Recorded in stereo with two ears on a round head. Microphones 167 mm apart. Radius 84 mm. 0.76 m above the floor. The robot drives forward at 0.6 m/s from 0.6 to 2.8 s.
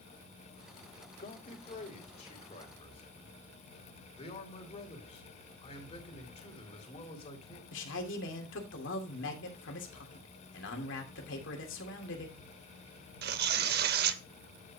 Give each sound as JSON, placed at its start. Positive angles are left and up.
{"t": 1.2, "sound": "a man speaking", "side_deg": 45, "distance_m": 2.5}
{"t": 7.7, "sound": "a man speaking", "side_deg": 70, "distance_m": 2.5}
{"t": 13.2, "sound": "tearing paper", "side_deg": -55, "distance_m": 0.7}